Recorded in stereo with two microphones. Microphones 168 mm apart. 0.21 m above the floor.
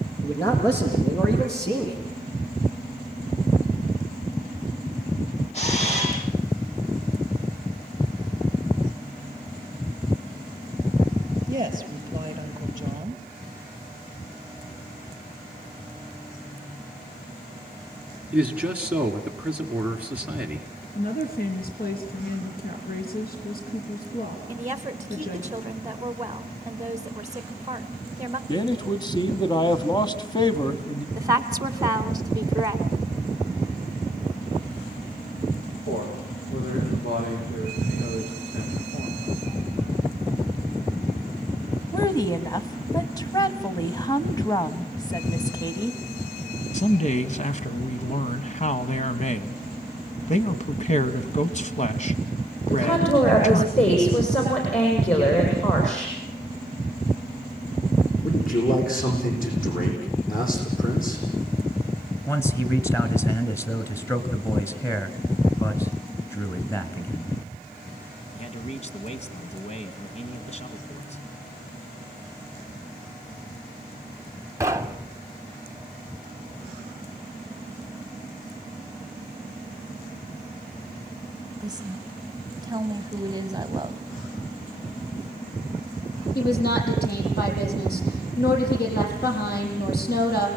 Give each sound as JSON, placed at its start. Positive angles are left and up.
{"t": 0.2, "sound": "a man speaking", "side_deg": 25, "distance_m": 8.0}
{"t": 5.5, "sound": "a camera shutter", "side_deg": 40, "distance_m": 10.0}
{"t": 11.5, "sound": "a woman speaking", "side_deg": -25, "distance_m": 5.0}
{"t": 18.3, "sound": "a man speaking", "side_deg": -10, "distance_m": 2.5}
{"t": 20.9, "sound": "a woman speaking", "side_deg": 65, "distance_m": 3.0}
{"t": 24.5, "sound": "a woman speaking", "side_deg": -20, "distance_m": 1.0}
{"t": 28.5, "sound": "a man speaking", "side_deg": 25, "distance_m": 1.2}
{"t": 31.1, "sound": "a woman speaking", "side_deg": -20, "distance_m": 2.0}
{"t": 35.9, "sound": "a man speaking", "side_deg": 80, "distance_m": 9.0}
{"t": 41.9, "sound": "a woman speaking", "side_deg": 20, "distance_m": 1.1}
{"t": 46.7, "sound": "a man speaking", "side_deg": 45, "distance_m": 1.3}
{"t": 52.7, "sound": "a woman speaking", "side_deg": 45, "distance_m": 7.5}
{"t": 58.2, "sound": "a man speaking", "side_deg": 55, "distance_m": 9.0}
{"t": 62.3, "sound": "a man speaking", "side_deg": 15, "distance_m": 2.0}
{"t": 68.3, "sound": "a man speaking", "side_deg": 40, "distance_m": 1.9}
{"t": 74.6, "sound": "knocking", "side_deg": -15, "distance_m": 1.1}
{"t": 81.6, "sound": "a woman speaking", "side_deg": -25, "distance_m": 1.2}
{"t": 86.3, "sound": "a woman speaking", "side_deg": 65, "distance_m": 7.0}